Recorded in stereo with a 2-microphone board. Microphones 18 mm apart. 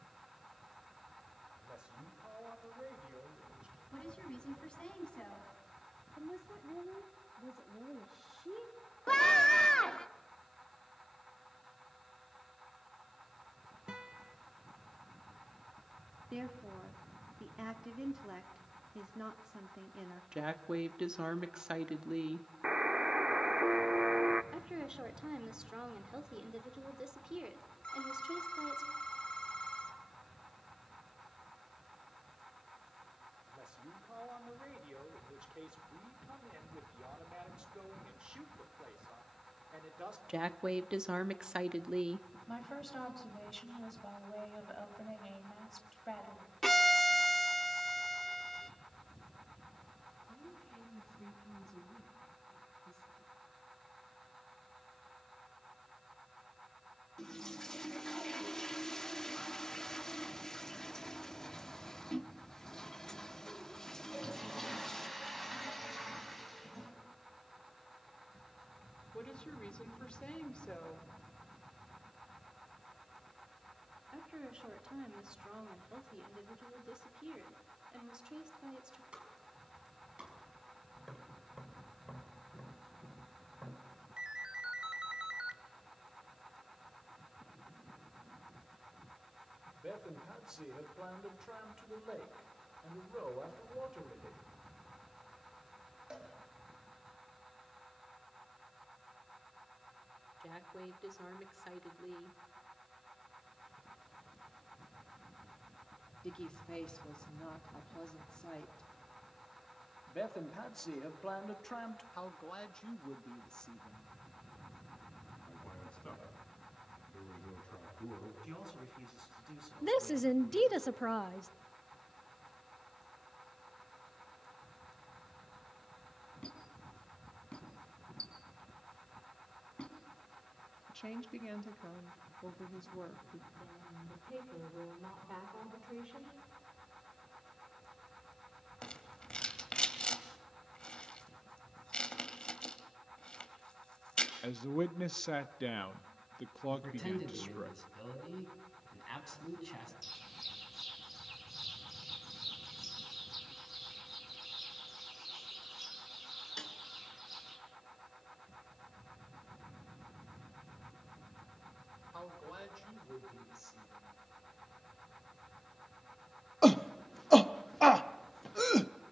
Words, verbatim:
Unless you call on the radio, which... What is your reason for saying so? And was that really, was it really a sheep? Ah! Therefore, the active intellect is not something inner. Jack waved his arm excitedly. After a short time, the strong and healthy individual disappeared and was traced by its... Unless you call on the radio, in which case we come in with the automatics going and shoot the place up, and it doesn't... Jack waved his arm excitedly. My first observation was by way of opening a masked battery. Only paying three pounds a week. What is your reason for saying so? After a short time, the strong and healthy individual disappeared and was traced by its... Beth and Patsy had planned a tramp to the lake and a row after water lily. Jack waved his arm excitedly. Dickie's face was not a pleasant sight. Beth and Patsy have planned a tramp. How glad you would be to see them. I glanced up. There was no trapdoor. She also refuses to do so. This is indeed a surprise. Change began to come over his work. Then the paper will not back arbitration? As the witness sat down, the clock began to strike. An absolute chastity. How glad you would be to see them.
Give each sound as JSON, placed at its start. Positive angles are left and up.
{"t": 1.6, "sound": "a man speaking", "side_deg": -55, "distance_m": 2.5}
{"t": 3.9, "sound": "a woman speaking", "side_deg": 60, "distance_m": 5.5}
{"t": 6.2, "sound": "a woman speaking", "side_deg": -15, "distance_m": 1.5}
{"t": 9.1, "sound": "a scream", "side_deg": 40, "distance_m": 1.7}
{"t": 13.9, "sound": "a guitar", "side_deg": -50, "distance_m": 0.8}
{"t": 16.3, "sound": "a woman speaking", "side_deg": -35, "distance_m": 1.3}
{"t": 20.3, "sound": "a woman speaking", "side_deg": -45, "distance_m": 1.1}
{"t": 22.6, "sound": "a buzzer", "side_deg": -45, "distance_m": 0.8}
{"t": 24.5, "sound": "a woman speaking", "side_deg": -40, "distance_m": 1.6}
{"t": 27.8, "sound": "a phone ringing", "side_deg": 75, "distance_m": 3.0}
{"t": 33.5, "sound": "a man speaking", "side_deg": -55, "distance_m": 2.0}
{"t": 40.3, "sound": "a woman speaking", "side_deg": -45, "distance_m": 0.9}
{"t": 42.5, "sound": "a woman speaking", "side_deg": 10, "distance_m": 4.5}
{"t": 46.6, "sound": "a violin", "side_deg": 15, "distance_m": 0.9}
{"t": 50.3, "sound": "a woman speaking", "side_deg": 20, "distance_m": 6.5}
{"t": 57.2, "sound": "a toilet flushing", "side_deg": 35, "distance_m": 1.4}
{"t": 64.1, "sound": "a toilet flushing", "side_deg": -10, "distance_m": 5.5}
{"t": 69.1, "sound": "a woman speaking", "side_deg": 65, "distance_m": 2.5}
{"t": 74.1, "sound": "a woman speaking", "side_deg": -50, "distance_m": 2.0}
{"t": 79.1, "sound": "a pop", "side_deg": -80, "distance_m": 6.0}
{"t": 81.0, "sound": "tapping", "side_deg": 0, "distance_m": 3.0}
{"t": 84.2, "sound": "a ringtone", "side_deg": -65, "distance_m": 1.3}
{"t": 89.8, "sound": "a man speaking", "side_deg": -35, "distance_m": 3.0}
{"t": 96.1, "sound": "a cowbell", "side_deg": -50, "distance_m": 5.0}
{"t": 100.4, "sound": "a woman speaking", "side_deg": -5, "distance_m": 1.8}
{"t": 106.2, "sound": "a woman speaking", "side_deg": 50, "distance_m": 1.4}
{"t": 110.1, "sound": "a man speaking", "side_deg": 20, "distance_m": 1.7}
{"t": 112.1, "sound": "a woman speaking", "side_deg": 45, "distance_m": 0.9}
{"t": 115.4, "sound": "a man speaking", "side_deg": 75, "distance_m": 5.0}
{"t": 118.4, "sound": "a man speaking", "side_deg": -30, "distance_m": 5.5}
{"t": 119.8, "sound": "a woman speaking", "side_deg": 15, "distance_m": 0.6}
{"t": 126.4, "sound": "a squeak", "side_deg": 75, "distance_m": 3.0}
{"t": 130.9, "sound": "a woman speaking", "side_deg": 20, "distance_m": 1.1}
{"t": 133.5, "sound": "a woman speaking", "side_deg": -40, "distance_m": 2.5}
{"t": 138.8, "sound": "a rattle", "side_deg": 65, "distance_m": 1.7}
{"t": 144.4, "sound": "a man speaking", "side_deg": 25, "distance_m": 0.5}
{"t": 146.7, "sound": "a man speaking", "side_deg": 15, "distance_m": 4.5}
{"t": 150.0, "sound": "a bird", "side_deg": -15, "distance_m": 4.0}
{"t": 156.6, "sound": "a snare drum", "side_deg": 35, "distance_m": 1.5}
{"t": 162.1, "sound": "a woman speaking", "side_deg": -20, "distance_m": 3.5}
{"t": 166.6, "sound": "a shout", "side_deg": 10, "distance_m": 0.6}